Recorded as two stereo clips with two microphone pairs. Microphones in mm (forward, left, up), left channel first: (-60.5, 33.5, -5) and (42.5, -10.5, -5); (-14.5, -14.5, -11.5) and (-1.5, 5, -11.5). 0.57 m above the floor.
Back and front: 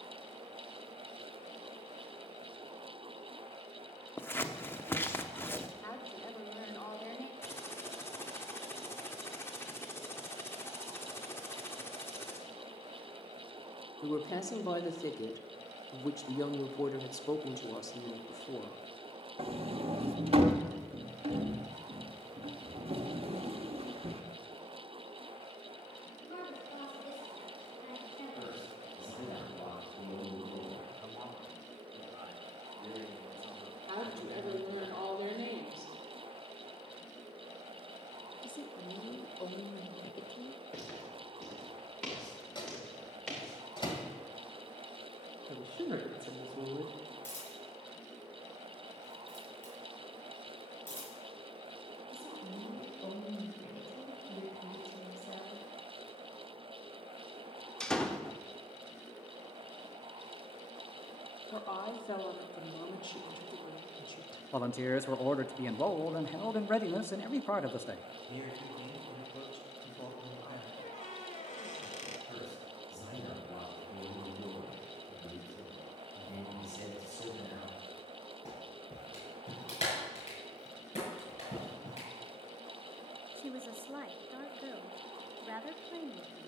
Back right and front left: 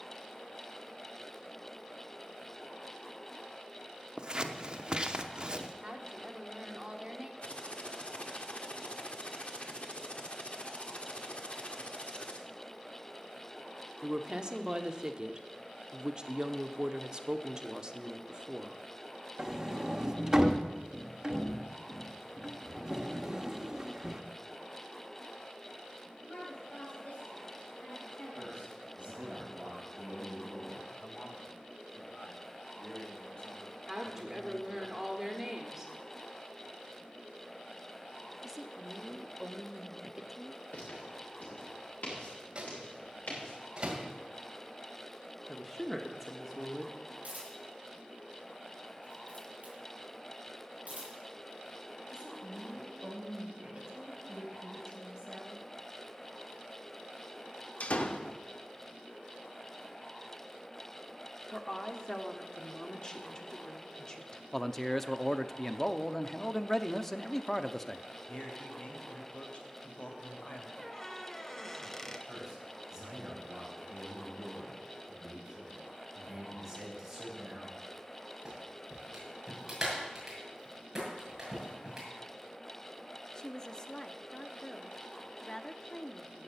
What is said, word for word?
We were passing by the thicket, of which the young reporter had spoken to us the night before. How did you ever learn all their names? Is it really only negative? Sure, it's in this fluid. Her eye fell on it the moment she entered the room and she... Volunteers were ordered to be enrolled and held in readiness in every part of the state. Here he came and approached the Falkland Islands. First, Zainab walked over the door. And he said to sit down. She was a slight, dark girl, rather plain looking.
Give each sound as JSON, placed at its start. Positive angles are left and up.
{"t": 4.2, "sound": "scissors", "azimuth_deg": 95, "distance_m": 0.8}
{"t": 5.8, "sound": "a woman speaking", "azimuth_deg": 100, "distance_m": 1.3}
{"t": 7.4, "sound": "typing on a keyboard", "azimuth_deg": -140, "distance_m": 1.4}
{"t": 14.0, "sound": "a woman speaking", "azimuth_deg": 105, "distance_m": 0.9}
{"t": 19.4, "sound": "a sliding door", "azimuth_deg": -5, "distance_m": 0.9}
{"t": 26.3, "sound": "a woman speaking", "azimuth_deg": -150, "distance_m": 3.5}
{"t": 28.4, "sound": "a man speaking", "azimuth_deg": 110, "distance_m": 4.0}
{"t": 31.0, "sound": "a man speaking", "azimuth_deg": -90, "distance_m": 2.0}
{"t": 33.9, "sound": "a woman speaking", "azimuth_deg": -20, "distance_m": 1.5}
{"t": 38.4, "sound": "a woman speaking", "azimuth_deg": 135, "distance_m": 1.0}
{"t": 40.7, "sound": "footsteps", "azimuth_deg": -125, "distance_m": 5.0}
{"t": 42.5, "sound": "a microwave", "azimuth_deg": 110, "distance_m": 2.5}
{"t": 45.5, "sound": "a man speaking", "azimuth_deg": -40, "distance_m": 1.0}
{"t": 47.2, "sound": "a camera shutter", "azimuth_deg": 90, "distance_m": 7.5}
{"t": 52.1, "sound": "a woman speaking", "azimuth_deg": 125, "distance_m": 4.5}
{"t": 57.8, "sound": "a door slam", "azimuth_deg": -120, "distance_m": 0.9}
{"t": 61.5, "sound": "a woman speaking", "azimuth_deg": -175, "distance_m": 1.2}
{"t": 64.5, "sound": "a man speaking", "azimuth_deg": 180, "distance_m": 0.6}
{"t": 68.3, "sound": "a man speaking", "azimuth_deg": -160, "distance_m": 2.5}
{"t": 70.8, "sound": "a squeak", "azimuth_deg": 160, "distance_m": 1.0}
{"t": 72.3, "sound": "a man speaking", "azimuth_deg": 140, "distance_m": 6.0}
{"t": 78.5, "sound": "a clap", "azimuth_deg": 130, "distance_m": 6.5}
{"t": 83.3, "sound": "a woman speaking", "azimuth_deg": -85, "distance_m": 0.7}